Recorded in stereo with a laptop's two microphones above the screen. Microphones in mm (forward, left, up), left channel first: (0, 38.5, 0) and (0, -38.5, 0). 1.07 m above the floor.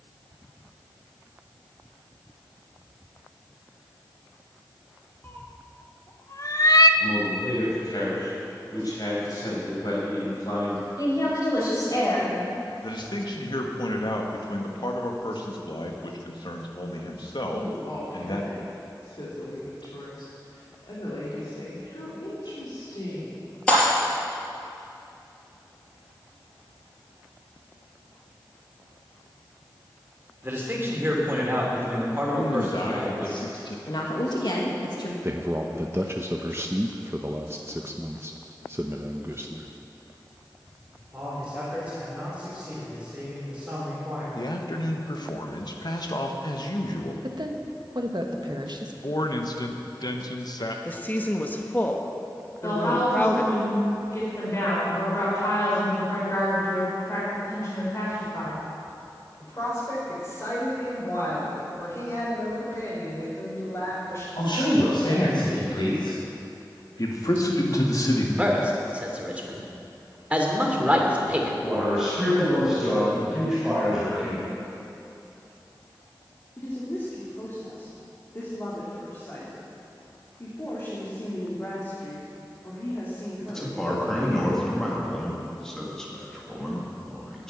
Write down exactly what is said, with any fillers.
Motivated character, which characters have you quietly admired? The distinction here pointed out between the part of a person's life which concerns only himself and that. The distinction here pointed out between the part of a person's life. They brought the Duchess of her seat for the last six months, said Madame Goesler. All his efforts have not succeeded in saving the sum required. The afternoon performance passed off as usual. But then, what about the parishes? For an instant, Denton sat. The season was full. The room crowded. Get them down. Or about tiles in the front garden to attract the attention of the passerby. The prospect excited him wildly, for he had no companion with whom to laugh or share. I'll show you upstairs, if you please. You'd first get to the city first, said Sir Richmond. As much right as Pig. Water is streaming on the stone, and huge fires are raging. It is a risky process, this love at first sight. Before she was seen in Bradstreet, or he has seen her. It's a far cry north from Ireland, said this magic woman, owing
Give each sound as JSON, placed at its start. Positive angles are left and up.
{"t": 5.2, "sound": "a cat meowing", "side_deg": 25, "distance_m": 1.9}
{"t": 7.0, "sound": "a man speaking", "side_deg": 55, "distance_m": 6.0}
{"t": 11.0, "sound": "a woman speaking", "side_deg": 50, "distance_m": 5.5}
{"t": 12.8, "sound": "a man speaking", "side_deg": 70, "distance_m": 1.7}
{"t": 17.5, "sound": "a woman speaking", "side_deg": 70, "distance_m": 3.5}
{"t": 23.7, "sound": "breaking glass", "side_deg": 15, "distance_m": 5.5}
{"t": 30.4, "sound": "a man speaking", "side_deg": -30, "distance_m": 3.5}
{"t": 32.3, "sound": "a man speaking", "side_deg": 80, "distance_m": 1.1}
{"t": 33.9, "sound": "a woman speaking", "side_deg": 65, "distance_m": 1.6}
{"t": 35.2, "sound": "a man speaking", "side_deg": -35, "distance_m": 0.9}
{"t": 41.1, "sound": "a man speaking", "side_deg": -15, "distance_m": 3.5}
{"t": 44.4, "sound": "a man speaking", "side_deg": 65, "distance_m": 1.5}
{"t": 47.2, "sound": "a woman speaking", "side_deg": -70, "distance_m": 1.4}
{"t": 49.0, "sound": "a man speaking", "side_deg": 55, "distance_m": 1.0}
{"t": 50.9, "sound": "a woman speaking", "side_deg": 25, "distance_m": 1.0}
{"t": 52.6, "sound": "a woman speaking", "side_deg": 40, "distance_m": 4.5}
{"t": 59.4, "sound": "a woman speaking", "side_deg": 40, "distance_m": 5.0}
{"t": 64.4, "sound": "a man speaking", "side_deg": 85, "distance_m": 5.5}
{"t": 67.0, "sound": "a man speaking", "side_deg": 50, "distance_m": 2.5}
{"t": 68.4, "sound": "a man speaking", "side_deg": -15, "distance_m": 3.0}
{"t": 71.6, "sound": "a man speaking", "side_deg": -5, "distance_m": 4.5}
{"t": 76.6, "sound": "a woman speaking", "side_deg": 30, "distance_m": 3.5}
{"t": 83.5, "sound": "a man speaking", "side_deg": 5, "distance_m": 1.8}